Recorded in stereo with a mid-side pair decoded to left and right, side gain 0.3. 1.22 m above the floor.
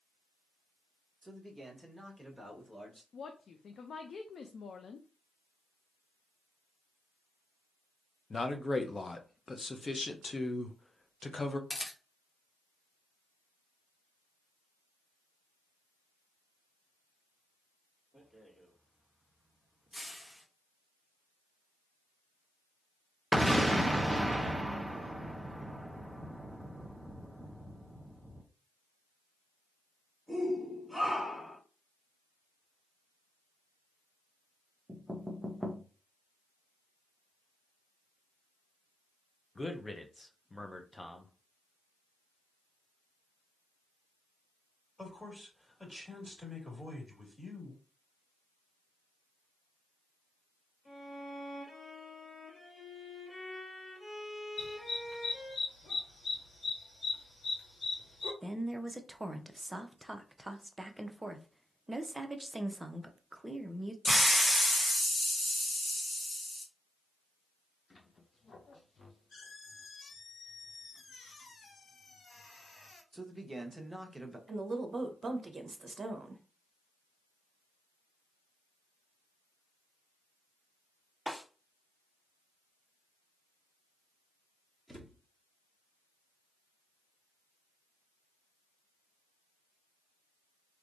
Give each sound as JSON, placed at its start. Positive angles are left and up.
{"t": 1.2, "sound": "a man speaking", "azimuth_deg": -20, "distance_m": 1.3}
{"t": 3.1, "sound": "a woman speaking", "azimuth_deg": 65, "distance_m": 0.5}
{"t": 8.3, "sound": "a man speaking", "azimuth_deg": 35, "distance_m": 0.8}
{"t": 11.7, "sound": "a camera shutter", "azimuth_deg": 40, "distance_m": 1.0}
{"t": 18.1, "sound": "a rattle", "azimuth_deg": 30, "distance_m": 1.9}
{"t": 23.3, "sound": "an explosion", "azimuth_deg": -15, "distance_m": 0.9}
{"t": 30.3, "sound": "a shout", "azimuth_deg": 20, "distance_m": 2.0}
{"t": 34.9, "sound": "knocking", "azimuth_deg": -20, "distance_m": 1.0}
{"t": 39.5, "sound": "a man speaking", "azimuth_deg": 25, "distance_m": 0.8}
{"t": 45.0, "sound": "a man speaking", "azimuth_deg": 15, "distance_m": 2.0}
{"t": 50.9, "sound": "a violin", "azimuth_deg": 35, "distance_m": 1.9}
{"t": 54.6, "sound": "a dog barking", "azimuth_deg": 65, "distance_m": 1.9}
{"t": 58.4, "sound": "a woman speaking", "azimuth_deg": -25, "distance_m": 0.7}
{"t": 64.0, "sound": "a hiss", "azimuth_deg": 40, "distance_m": 1.5}
{"t": 67.9, "sound": "a squeak", "azimuth_deg": 55, "distance_m": 0.7}
{"t": 73.1, "sound": "a man speaking", "azimuth_deg": -30, "distance_m": 1.0}
{"t": 74.5, "sound": "a woman speaking", "azimuth_deg": -50, "distance_m": 0.9}
{"t": 81.3, "sound": "a snare drum", "azimuth_deg": 20, "distance_m": 1.8}
{"t": 84.9, "sound": "a thud", "azimuth_deg": -10, "distance_m": 1.4}